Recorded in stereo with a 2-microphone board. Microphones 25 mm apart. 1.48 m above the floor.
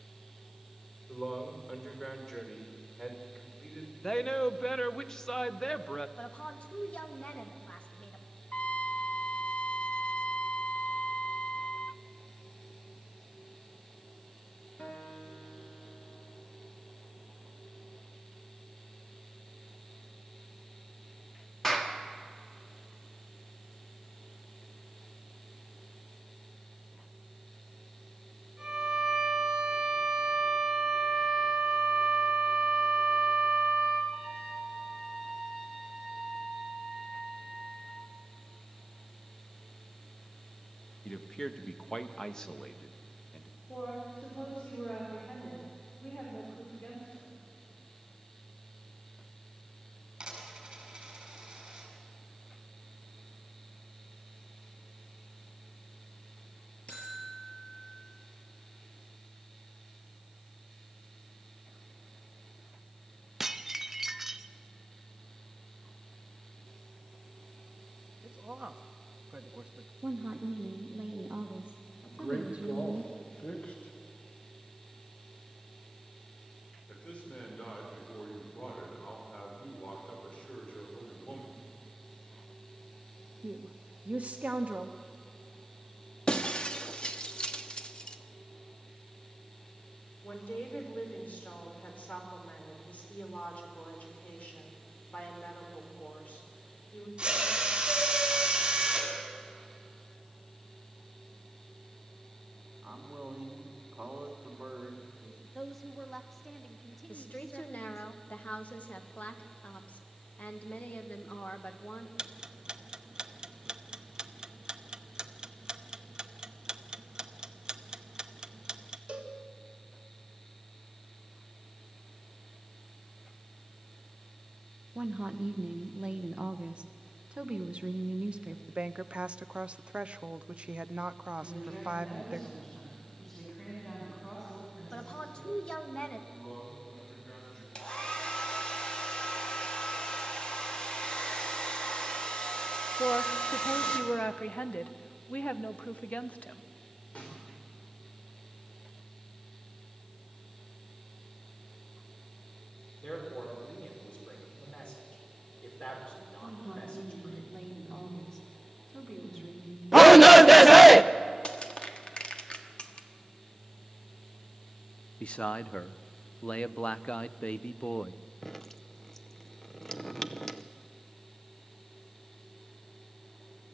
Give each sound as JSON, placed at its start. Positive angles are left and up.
{"t": 1.1, "sound": "a man speaking", "side_deg": 25, "distance_m": 5.0}
{"t": 4.0, "sound": "a woman speaking", "side_deg": 25, "distance_m": 0.8}
{"t": 6.2, "sound": "a woman speaking", "side_deg": 55, "distance_m": 2.0}
{"t": 8.5, "sound": "a trumpet", "side_deg": 70, "distance_m": 0.5}
{"t": 14.8, "sound": "a guitar", "side_deg": 85, "distance_m": 3.0}
{"t": 21.6, "sound": "a clap", "side_deg": 10, "distance_m": 2.0}
{"t": 28.6, "sound": "a violin", "side_deg": -20, "distance_m": 6.5}
{"t": 34.1, "sound": "a trumpet", "side_deg": 0, "distance_m": 9.5}
{"t": 41.0, "sound": "a man speaking", "side_deg": 25, "distance_m": 1.3}
{"t": 43.7, "sound": "a woman speaking", "side_deg": 65, "distance_m": 4.5}
{"t": 50.2, "sound": "a dropped coin", "side_deg": -35, "distance_m": 6.5}
{"t": 56.9, "sound": "a buzzer", "side_deg": 55, "distance_m": 5.0}
{"t": 63.4, "sound": "dishes clattering", "side_deg": -15, "distance_m": 0.7}
{"t": 68.2, "sound": "a man speaking", "side_deg": -45, "distance_m": 1.0}
{"t": 70.0, "sound": "a woman speaking", "side_deg": -70, "distance_m": 1.3}
{"t": 72.0, "sound": "a man speaking", "side_deg": 65, "distance_m": 1.9}
{"t": 76.9, "sound": "a man speaking", "side_deg": 55, "distance_m": 5.5}
{"t": 83.4, "sound": "a woman speaking", "side_deg": -75, "distance_m": 1.1}
{"t": 86.3, "sound": "breaking glass", "side_deg": 40, "distance_m": 1.1}
{"t": 90.2, "sound": "a woman speaking", "side_deg": 85, "distance_m": 4.0}
{"t": 97.2, "sound": "a drill", "side_deg": -45, "distance_m": 5.0}
{"t": 102.8, "sound": "a man speaking", "side_deg": -45, "distance_m": 3.0}
{"t": 105.5, "sound": "a woman speaking", "side_deg": 15, "distance_m": 2.0}
{"t": 107.1, "sound": "a woman speaking", "side_deg": 85, "distance_m": 1.6}
{"t": 112.2, "sound": "ticking", "side_deg": -35, "distance_m": 0.9}
{"t": 119.1, "sound": "a cowbell", "side_deg": -45, "distance_m": 2.0}
{"t": 125.0, "sound": "a woman speaking", "side_deg": -50, "distance_m": 1.3}
{"t": 128.7, "sound": "a woman speaking", "side_deg": -50, "distance_m": 0.7}
{"t": 131.4, "sound": "a woman speaking", "side_deg": 20, "distance_m": 5.5}
{"t": 134.9, "sound": "a woman speaking", "side_deg": 35, "distance_m": 1.8}
{"t": 136.3, "sound": "a man speaking", "side_deg": 45, "distance_m": 8.0}
{"t": 137.8, "sound": "a hair dryer", "side_deg": 40, "distance_m": 2.0}
{"t": 143.0, "sound": "a woman speaking", "side_deg": 70, "distance_m": 0.9}
{"t": 147.2, "sound": "a snare drum", "side_deg": 60, "distance_m": 4.5}
{"t": 153.0, "sound": "a man speaking", "side_deg": 55, "distance_m": 5.0}
{"t": 156.4, "sound": "a woman speaking", "side_deg": 15, "distance_m": 3.5}
{"t": 159.9, "sound": "a shout", "side_deg": 0, "distance_m": 0.6}
{"t": 161.4, "sound": "crushing", "side_deg": 45, "distance_m": 1.4}
{"t": 165.2, "sound": "a man speaking", "side_deg": 50, "distance_m": 0.6}
{"t": 168.4, "sound": "dripping", "side_deg": 15, "distance_m": 0.7}